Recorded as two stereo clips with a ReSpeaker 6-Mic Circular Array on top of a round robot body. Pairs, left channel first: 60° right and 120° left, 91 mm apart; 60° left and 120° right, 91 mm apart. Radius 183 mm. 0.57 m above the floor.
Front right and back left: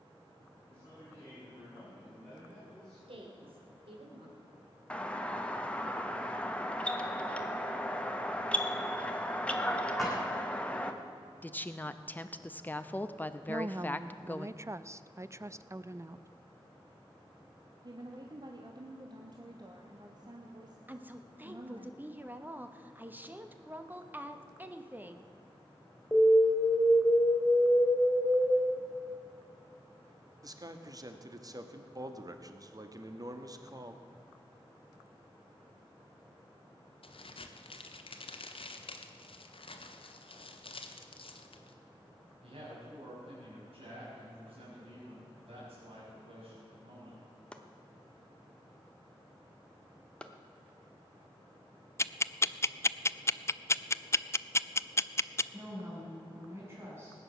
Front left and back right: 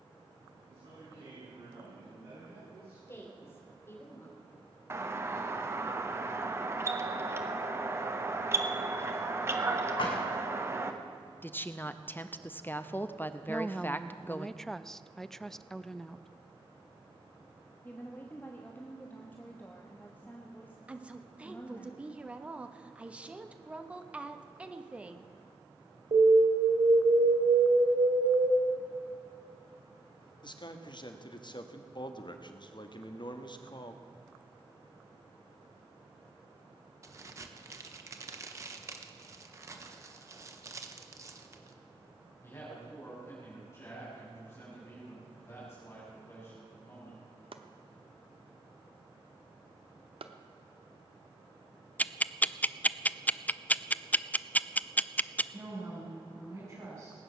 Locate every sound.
0.7 s a man speaking: 125° right, 7 m; by 3.0 s 145° right, 6.5 m
3.1 s a woman speaking: 125° left, 3.5 m
4.9 s a doorbell: 120° right, 1.5 m
10.0 s a thud: 30° left, 2 m
11.4 s a woman speaking: straight ahead, 0.8 m
13.5 s a woman speaking: 145° left, 0.6 m
17.8 s a woman speaking: 125° left, 1.5 m
20.9 s a woman speaking: 175° left, 1.3 m
26.1 s an alarm: 135° right, 2.5 m
30.4 s a man speaking: 80° left, 1.3 m
37.0 s a crack: 65° right, 1.2 m
42.4 s a man speaking: 125° left, 5.5 m
47.5 s chopping: 140° right, 0.9 m
52.0 s ticking: 10° right, 0.5 m
55.5 s a woman speaking: 175° right, 6.5 m